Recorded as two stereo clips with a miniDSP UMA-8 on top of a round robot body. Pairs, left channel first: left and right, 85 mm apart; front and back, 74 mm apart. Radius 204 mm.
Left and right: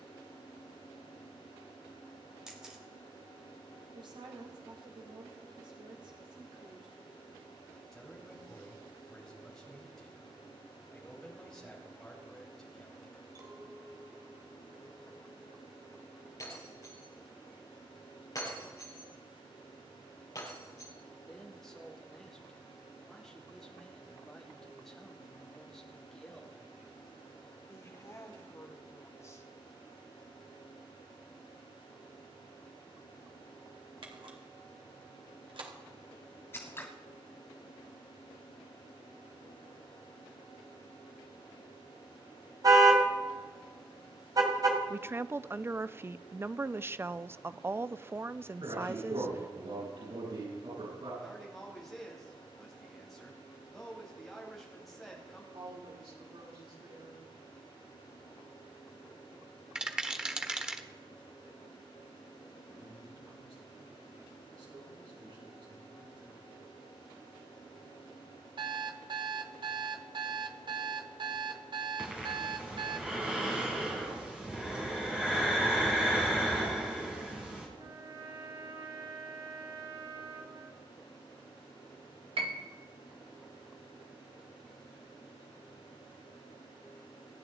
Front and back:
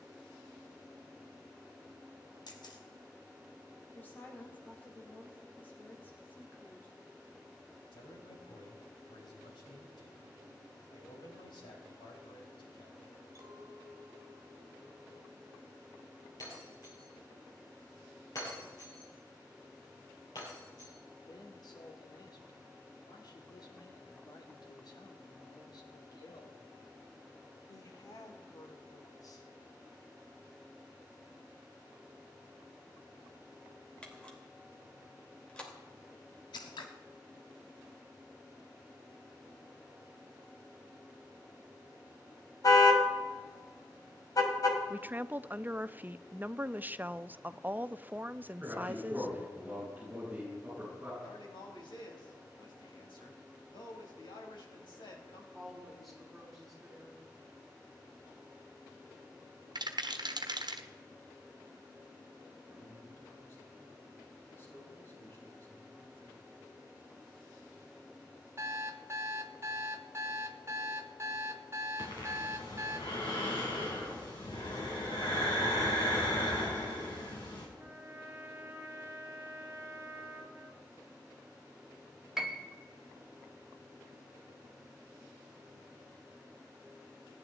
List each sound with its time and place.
2.5 s a camera shutter: 5° right, 2.5 m
3.9 s a woman speaking: 65° right, 1.8 m
7.9 s a man speaking: 5° left, 4.5 m
13.3 s a clink: 130° right, 2.5 m
16.4 s breaking glass: 40° left, 7 m
21.2 s a man speaking: 5° left, 2.5 m
27.7 s a woman speaking: 35° left, 2.5 m
34.0 s a camera shutter: 75° right, 3 m
36.5 s scissors: 25° left, 0.8 m
42.6 s a car horn: 40° right, 2.5 m
44.9 s a woman speaking: 130° right, 0.7 m
48.6 s a man speaking: 110° right, 9 m
51.2 s a man speaking: straight ahead, 4 m
55.5 s a woman speaking: 90° right, 7.5 m
59.8 s a rattle: 170° right, 1.4 m
62.7 s a man speaking: 55° right, 6.5 m
68.6 s an alarm clock: 125° right, 1.0 m
72.0 s breathing: 10° right, 4.5 m
77.8 s a trumpet: 110° right, 3 m
82.4 s a piano: 95° right, 0.7 m